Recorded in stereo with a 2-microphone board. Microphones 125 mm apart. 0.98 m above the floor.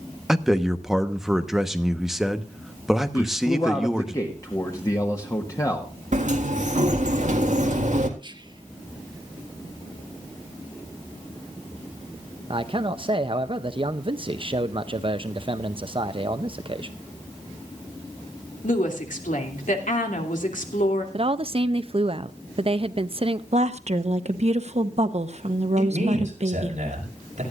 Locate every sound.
0.3 s a man speaking: centre (ahead or behind), 1.1 m
3.1 s a man speaking: 25° left (ahead or behind), 1.3 m
6.1 s a sliding door: 65° right (ahead or behind), 1.8 m
8.2 s whispering: 35° right (ahead or behind), 1.2 m
12.5 s a man speaking: 40° right (ahead or behind), 0.6 m
18.6 s a woman speaking: 75° left (ahead or behind), 2.5 m
21.1 s a woman speaking: 45° right (ahead or behind), 0.5 m
23.5 s a woman speaking: 55° right (ahead or behind), 1.0 m
25.8 s a man speaking: 60° right (ahead or behind), 6 m